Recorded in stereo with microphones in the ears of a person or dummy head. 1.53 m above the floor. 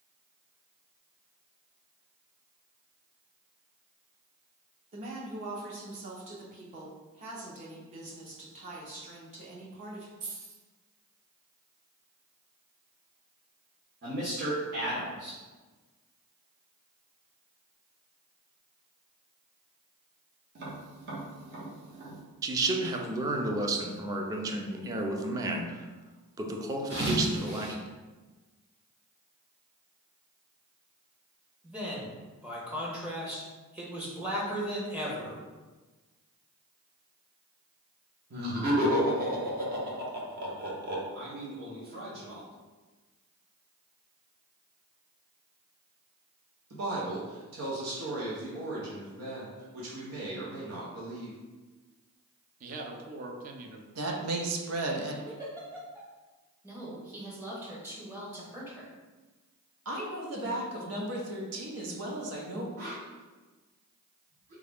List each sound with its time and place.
4.9 s a woman speaking: 35° right (ahead or behind), 0.7 m
10.2 s keys jangling: 30° right (ahead or behind), 1.1 m
14.0 s a man speaking: 40° right (ahead or behind), 0.6 m
20.6 s tapping: 60° right (ahead or behind), 1.4 m
22.4 s a man speaking: 20° right (ahead or behind), 0.6 m
26.9 s a thud: 45° right (ahead or behind), 1.2 m
31.6 s a man speaking: 5° right (ahead or behind), 0.8 m
38.3 s laughter: 55° right (ahead or behind), 1.3 m
41.1 s a man speaking: 55° right (ahead or behind), 1.4 m
46.7 s a woman speaking: 80° right, 1.1 m
52.6 s a man speaking: 45° right (ahead or behind), 0.7 m
54.0 s a woman speaking: 85° right, 0.7 m
55.2 s a giggle: 15° right (ahead or behind), 0.9 m
56.6 s a woman speaking: 10° right (ahead or behind), 0.9 m
59.9 s a woman speaking: 75° right (ahead or behind), 1.0 m
62.8 s a whoosh: 45° right (ahead or behind), 0.9 m